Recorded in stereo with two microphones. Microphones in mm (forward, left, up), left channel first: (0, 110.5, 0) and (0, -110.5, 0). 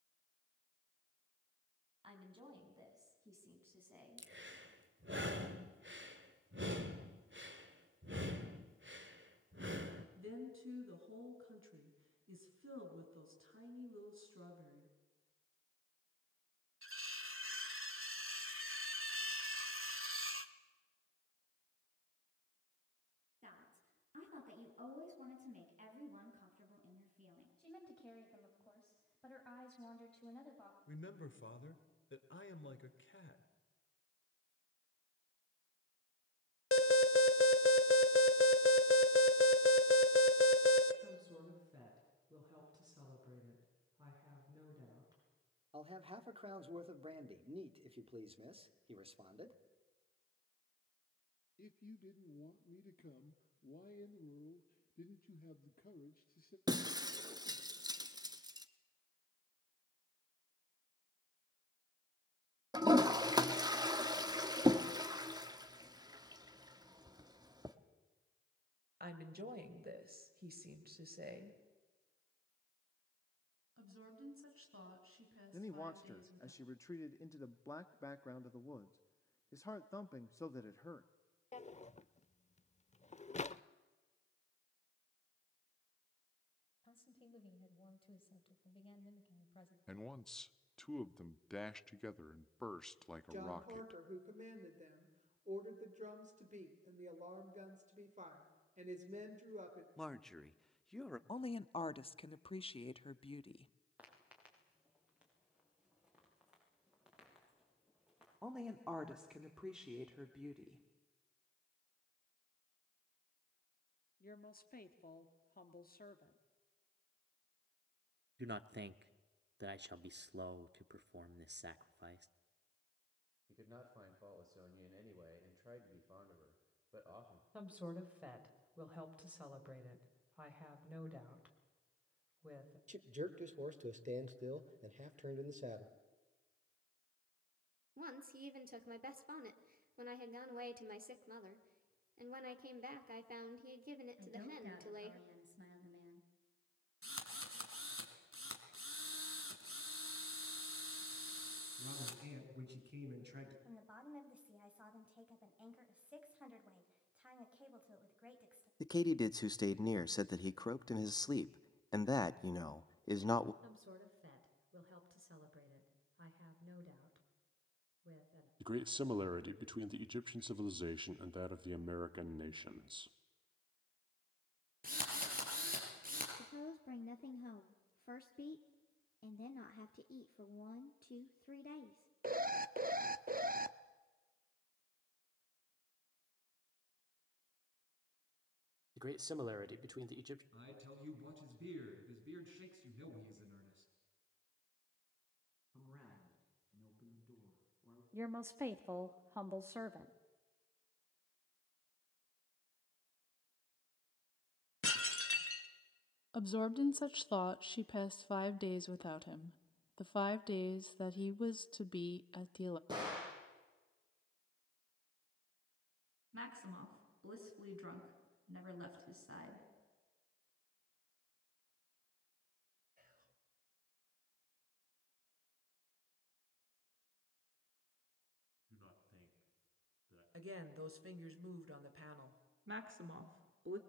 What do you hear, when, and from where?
2.0 s a woman speaking: 25° right (ahead or behind), 6.5 m; by 4.3 s 5° right (ahead or behind), 6.5 m
4.2 s breathing: 60° right (ahead or behind), 1.9 m
10.2 s a woman speaking: 65° right (ahead or behind), 5.5 m
16.8 s cutlery clinking: 70° right (ahead or behind), 1.2 m
23.4 s a woman speaking: 35° right (ahead or behind), 6.5 m
27.6 s a woman speaking: 5° left (ahead or behind), 4 m
30.9 s a man speaking: 60° left (ahead or behind), 2.0 m
36.7 s an alarm: 70° left (ahead or behind), 1.8 m
41.0 s a woman speaking: 15° right (ahead or behind), 9.5 m
45.7 s a man speaking: 25° right (ahead or behind), 1.8 m
51.6 s a man speaking: 40° left (ahead or behind), 1.3 m
56.7 s breaking glass: 20° right (ahead or behind), 1.1 m
62.7 s a toilet flushing: 20° right (ahead or behind), 1.3 m
69.0 s a woman speaking: 45° right (ahead or behind), 3 m
73.8 s a woman speaking: 75° right (ahead or behind), 4.5 m
75.5 s a man speaking: 15° left (ahead or behind), 0.8 m
81.5 s a drawer: 30° left (ahead or behind), 0.6 m
86.8 s a woman speaking: 25° left (ahead or behind), 3.5 m
89.9 s a man speaking: centre (ahead or behind), 0.8 m
93.3 s a woman speaking: 35° right (ahead or behind), 2.5 m
100.0 s a man speaking: centre (ahead or behind), 1.0 m
101.3 s a woman speaking: 25° left (ahead or behind), 0.7 m
104.0 s footsteps: 5° right (ahead or behind), 6 m
108.4 s a woman speaking: 5° right (ahead or behind), 1.6 m
114.2 s a woman speaking: 40° left (ahead or behind), 1.3 m
118.4 s a man speaking: 50° right (ahead or behind), 0.9 m
123.5 s a man speaking: 15° right (ahead or behind), 2.5 m
127.5 s a woman speaking: 5° right (ahead or behind), 3.5 m
132.9 s a man speaking: 35° right (ahead or behind), 1.9 m
138.0 s a woman speaking: 40° right (ahead or behind), 1.9 m
144.2 s a woman speaking: 55° right (ahead or behind), 4 m
147.0 s a drill: 80° right, 3 m
151.8 s a man speaking: 50° right (ahead or behind), 5 m
153.7 s a woman speaking: 5° right (ahead or behind), 4 m
158.8 s a man speaking: 20° left (ahead or behind), 0.6 m
163.6 s a woman speaking: 65° right (ahead or behind), 3 m
168.6 s a man speaking: 20° right (ahead or behind), 0.9 m
174.8 s a drill: 40° right (ahead or behind), 6 m
176.4 s a woman speaking: 45° left (ahead or behind), 1.2 m
182.2 s an alarm: 40° right (ahead or behind), 0.7 m
189.0 s a man speaking: 20° right (ahead or behind), 1.2 m
190.5 s a man speaking: 60° right (ahead or behind), 6.5 m
195.7 s a man speaking: 5° left (ahead or behind), 6.5 m
198.1 s a woman speaking: 10° right (ahead or behind), 1.0 m
204.8 s dishes clattering: 75° left (ahead or behind), 2 m
206.3 s a woman speaking: 20° left (ahead or behind), 0.7 m
212.9 s a gunshot: 20° right (ahead or behind), 7.5 m
216.3 s a woman speaking: 75° right (ahead or behind), 4.5 m
223.0 s whispering: 40° right (ahead or behind), 3 m
228.7 s a man speaking: 85° right, 5.5 m
230.3 s a woman speaking: 75° right (ahead or behind), 2 m
232.7 s a woman speaking: 60° right (ahead or behind), 1.5 m